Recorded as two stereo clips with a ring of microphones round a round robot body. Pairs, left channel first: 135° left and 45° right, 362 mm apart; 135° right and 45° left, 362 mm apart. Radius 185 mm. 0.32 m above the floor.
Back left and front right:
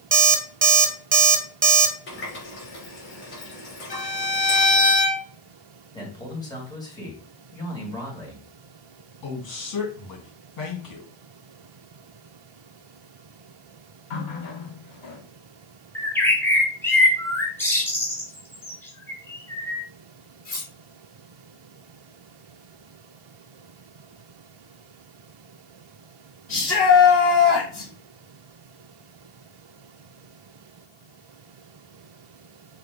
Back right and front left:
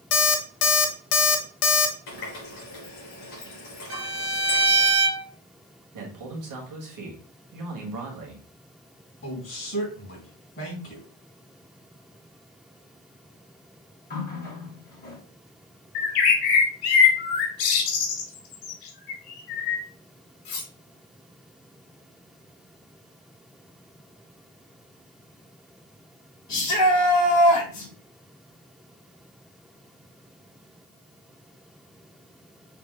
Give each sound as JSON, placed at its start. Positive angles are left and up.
{"t": 0.1, "sound": "an alarm clock", "azimuth_deg": -115, "distance_m": 0.9}
{"t": 2.1, "sound": "a running tap", "azimuth_deg": -165, "distance_m": 3.0}
{"t": 3.9, "sound": "a violin", "azimuth_deg": 75, "distance_m": 1.0}
{"t": 5.9, "sound": "a man speaking", "azimuth_deg": 60, "distance_m": 1.8}
{"t": 9.2, "sound": "a woman speaking", "azimuth_deg": 170, "distance_m": 3.0}
{"t": 14.1, "sound": "a running tap", "azimuth_deg": 160, "distance_m": 2.0}
{"t": 15.9, "sound": "a bird", "azimuth_deg": -140, "distance_m": 1.0}
{"t": 20.4, "sound": "cutlery clinking", "azimuth_deg": -160, "distance_m": 1.8}
{"t": 26.5, "sound": "a shout", "azimuth_deg": -175, "distance_m": 2.5}